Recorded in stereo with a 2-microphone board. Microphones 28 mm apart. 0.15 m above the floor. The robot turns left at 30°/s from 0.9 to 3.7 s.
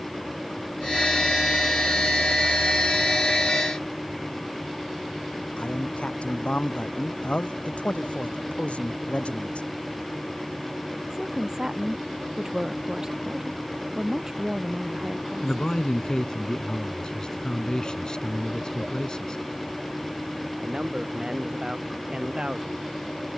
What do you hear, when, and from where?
5.6 s a man speaking: 45° left (ahead or behind)
11.1 s a woman speaking: 20° right (ahead or behind)
15.4 s a man speaking: 25° left (ahead or behind)
20.6 s a man speaking: 35° right (ahead or behind)